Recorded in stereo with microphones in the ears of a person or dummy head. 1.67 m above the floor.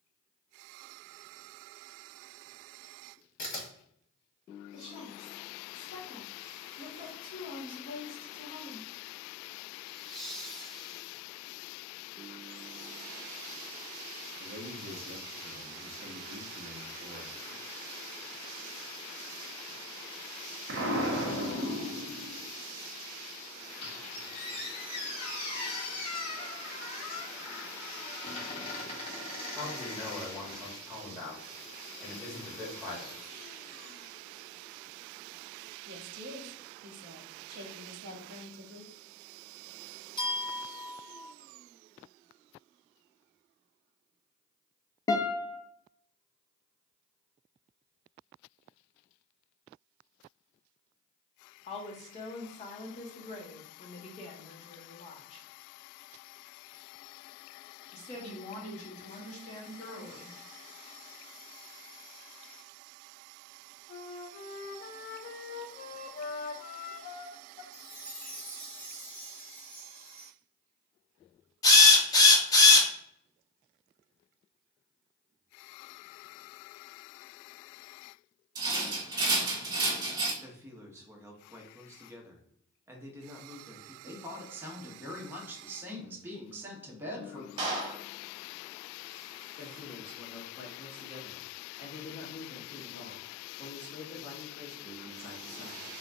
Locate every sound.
3.4 s a camera shutter: 55° left (ahead or behind), 1.3 m
4.7 s a woman speaking: 50° left (ahead or behind), 1.2 m
9.9 s laughter: centre (ahead or behind), 1.0 m
14.4 s a man speaking: 50° right (ahead or behind), 0.6 m
20.7 s an explosion: 70° right (ahead or behind), 0.9 m
23.8 s a squeak: 40° left (ahead or behind), 1.3 m
29.5 s a man speaking: 5° left (ahead or behind), 1.3 m
35.9 s a woman speaking: 80° right, 0.9 m
40.2 s a clink: 30° left (ahead or behind), 2.0 m
45.1 s a guitar: 25° left (ahead or behind), 0.5 m
51.7 s a woman speaking: 40° left (ahead or behind), 0.8 m
57.9 s a woman speaking: 40° left (ahead or behind), 1.3 m
63.9 s a flute: 45° left (ahead or behind), 0.5 m
67.7 s a chime: 10° left (ahead or behind), 1.6 m
71.6 s a drill: 25° left (ahead or behind), 1.1 m
78.5 s a rattle: 15° right (ahead or behind), 0.8 m
80.4 s a man speaking: 10° right (ahead or behind), 0.6 m
84.0 s a woman speaking: 15° right (ahead or behind), 1.1 m
87.6 s a clap: 30° right (ahead or behind), 0.9 m
89.6 s a man speaking: 45° left (ahead or behind), 0.9 m